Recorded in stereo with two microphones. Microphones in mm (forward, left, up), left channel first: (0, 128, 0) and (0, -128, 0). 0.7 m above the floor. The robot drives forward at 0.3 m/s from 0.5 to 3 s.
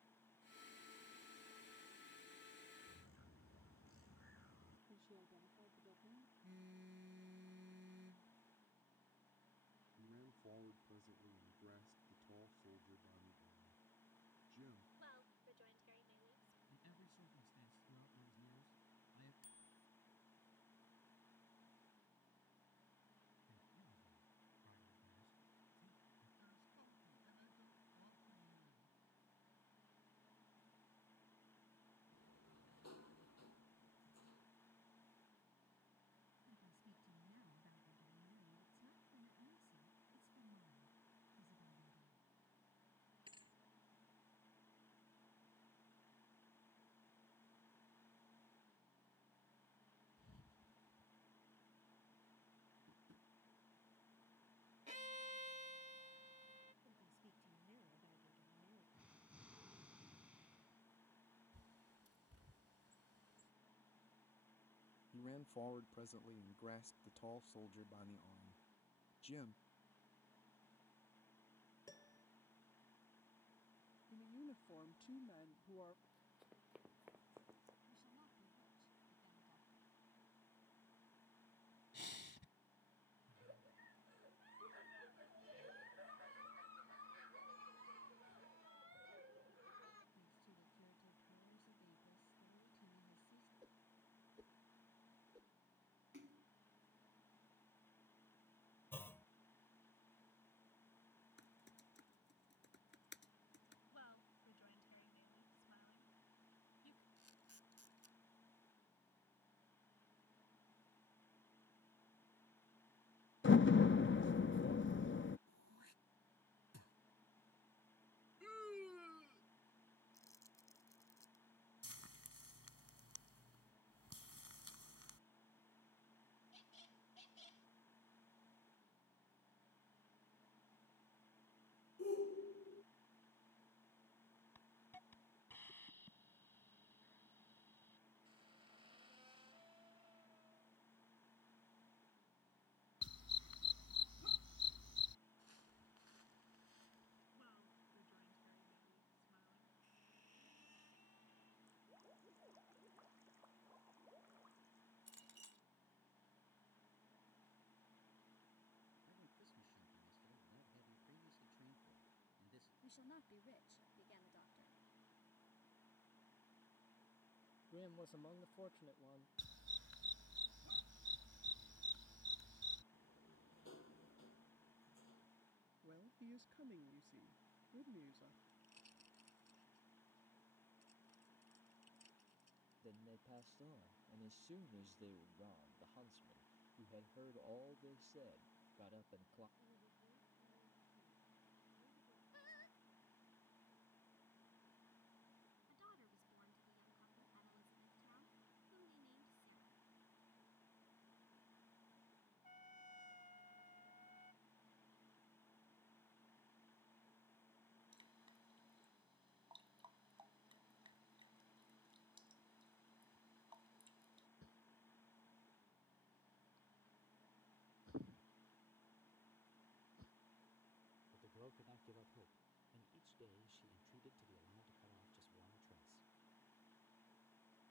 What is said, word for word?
Can she identify the building? He ran forward pleasantly and grasped the tall soldier by the arm. Jim. Well, rejoined Harry Maylees. In every circumstance throughout those years, I have... He ran forward presently and grasped the tall soldier by the arm. Jim. In a uniform, two men who are... We shall not be rich, began Thanks to the curative powers of Apis, the routine has ceased... rejoined Harry Maylees, smiling. You Christmas shopping yesterday without having previously trained for it, and this... We shall not be rich, began the doctor. Graham was among the fortunate ones. Well, he is coming, you see. Good news, huh? Then they passed on, and as soon as they were gone, the huntsman, who had heard all they said, got up and clocked. A daughter was born to the young couple at Elizabethtown, whom they named Sarah. The girl could not give up hope, and each day she entreated to be allowed to cut off just one tress.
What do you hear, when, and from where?
2.9 s a bird: 55° left (ahead or behind)
4.9 s a woman speaking: 20° right (ahead or behind)
6.4 s a phone buzzing: 45° right (ahead or behind)
10.0 s a man speaking: 50° right (ahead or behind)
15.0 s a woman speaking: 60° right (ahead or behind)
16.7 s a man speaking: 70° left (ahead or behind)
19.4 s a bicycle bell: 60° left (ahead or behind)
23.5 s a man speaking: 50° left (ahead or behind)
26.4 s a man speaking: 75° right (ahead or behind)
32.1 s a sliding door: 80° left
36.5 s a woman speaking: 55° right (ahead or behind)
43.3 s a thud: 20° right (ahead or behind)
50.2 s a thud: 60° left (ahead or behind)
52.9 s tapping: 80° right
54.9 s a violin: 25° right (ahead or behind)
56.8 s a woman speaking: 25° right (ahead or behind)
58.9 s an explosion: 5° right (ahead or behind)
61.5 s a bird: 65° right (ahead or behind)
65.1 s a man speaking: 25° left (ahead or behind)
71.9 s a piano: 15° left (ahead or behind)
74.1 s a woman speaking: 20° left (ahead or behind)
76.0 s running footsteps: centre (ahead or behind); by 77.8 s 15° right (ahead or behind)
77.9 s a woman speaking: 15° right (ahead or behind)
81.9 s breathing: 40° left (ahead or behind)
83.3 s a giggle: 55° right (ahead or behind)
90.2 s a woman speaking: 70° left (ahead or behind)
93.6 s a whoosh: 15° right (ahead or behind)
96.1 s a splash: 50° right (ahead or behind)
98.9 s a clunk: 10° left (ahead or behind)
101.4 s typing on a keyboard: 45° left (ahead or behind)
103.9 s a woman speaking: 75° left (ahead or behind)
107.2 s a camera shutter: 65° right (ahead or behind)
113.4 s a door slam: 50° left (ahead or behind)
115.5 s throat clearing: 75° right (ahead or behind)
118.4 s a scream: 5° right (ahead or behind)
120.1 s crumpling: 10° left (ahead or behind)
121.8 s frying: 65° right (ahead or behind)
126.5 s a squeak: 25° left (ahead or behind)
132.0 s a shout: 65° left (ahead or behind)
134.6 s a hiss: 10° left (ahead or behind)
138.2 s a squeak: 20° right (ahead or behind)
143.0 s a dog barking: 70° left (ahead or behind)
145.4 s footsteps: 70° right (ahead or behind); by 147.2 s 55° right (ahead or behind)
147.3 s a woman speaking: 75° right (ahead or behind)
149.8 s a squeak: 75° right (ahead or behind)
151.7 s dripping: 10° right (ahead or behind)
155.1 s a clink: 75° right (ahead or behind)
159.1 s a man speaking: 65° right (ahead or behind)
162.8 s a woman speaking: 40° left (ahead or behind)
167.7 s a man speaking: 20° left (ahead or behind)
169.4 s a dog barking: 80° right
172.9 s a sliding door: 55° left (ahead or behind)
175.8 s a woman speaking: 45° right (ahead or behind)
178.5 s a pop: 80° right
182.8 s a man speaking: 25° right (ahead or behind)
189.6 s a woman speaking: 40° right (ahead or behind)
192.3 s singing: 80° left
195.7 s a woman speaking: 60° right (ahead or behind)
202.4 s a trumpet: 30° left (ahead or behind)
207.9 s dripping: 20° right (ahead or behind)
214.4 s a whoosh: 60° right (ahead or behind)
221.1 s a man speaking: 20° right (ahead or behind)